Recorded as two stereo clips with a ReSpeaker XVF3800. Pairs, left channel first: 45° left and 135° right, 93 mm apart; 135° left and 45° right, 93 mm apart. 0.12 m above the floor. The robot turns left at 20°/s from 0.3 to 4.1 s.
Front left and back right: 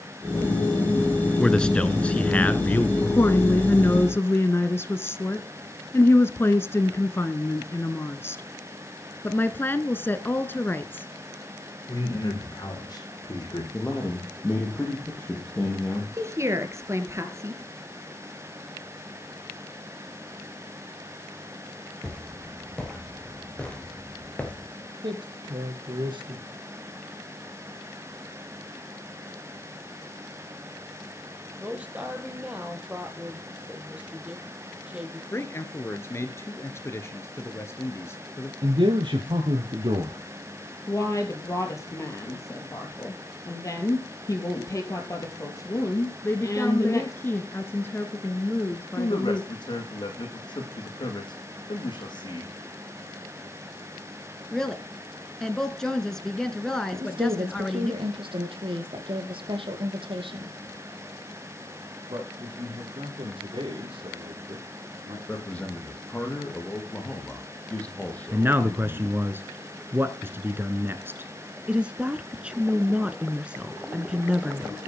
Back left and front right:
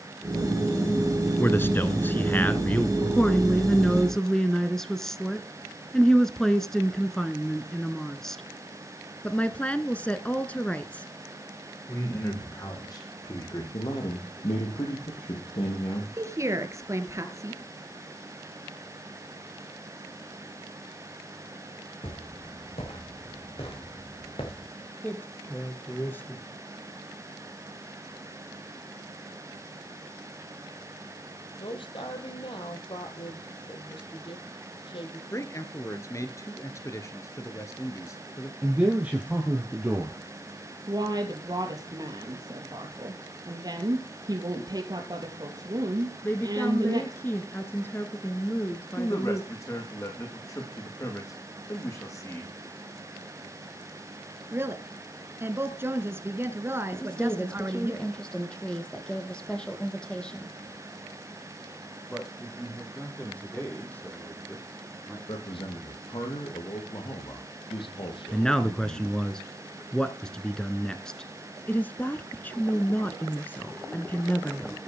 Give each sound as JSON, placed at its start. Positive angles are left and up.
{"t": 1.4, "sound": "a man speaking", "azimuth_deg": 115, "distance_m": 1.2}
{"t": 3.0, "sound": "a woman speaking", "azimuth_deg": 75, "distance_m": 1.1}
{"t": 9.2, "sound": "a woman speaking", "azimuth_deg": 80, "distance_m": 1.1}
{"t": 11.9, "sound": "a man speaking", "azimuth_deg": 90, "distance_m": 7.0}
{"t": 13.7, "sound": "a man speaking", "azimuth_deg": 125, "distance_m": 4.5}
{"t": 16.2, "sound": "a woman speaking", "azimuth_deg": -90, "distance_m": 2.5}
{"t": 22.0, "sound": "footsteps", "azimuth_deg": 130, "distance_m": 6.5}
{"t": 25.0, "sound": "a man speaking", "azimuth_deg": -155, "distance_m": 3.0}
{"t": 31.6, "sound": "a woman speaking", "azimuth_deg": 150, "distance_m": 3.0}
{"t": 35.3, "sound": "a man speaking", "azimuth_deg": 95, "distance_m": 1.9}
{"t": 38.6, "sound": "a man speaking", "azimuth_deg": -120, "distance_m": 2.5}
{"t": 40.9, "sound": "a woman speaking", "azimuth_deg": -5, "distance_m": 3.5}
{"t": 46.2, "sound": "a woman speaking", "azimuth_deg": 90, "distance_m": 1.4}
{"t": 49.0, "sound": "a man speaking", "azimuth_deg": 80, "distance_m": 6.0}
{"t": 54.5, "sound": "a woman speaking", "azimuth_deg": -30, "distance_m": 1.3}
{"t": 56.9, "sound": "a woman speaking", "azimuth_deg": -145, "distance_m": 4.0}
{"t": 62.1, "sound": "a man speaking", "azimuth_deg": -150, "distance_m": 6.0}
{"t": 65.3, "sound": "a man speaking", "azimuth_deg": 120, "distance_m": 4.0}
{"t": 68.3, "sound": "a man speaking", "azimuth_deg": -150, "distance_m": 1.2}
{"t": 71.7, "sound": "a woman speaking", "azimuth_deg": 170, "distance_m": 1.2}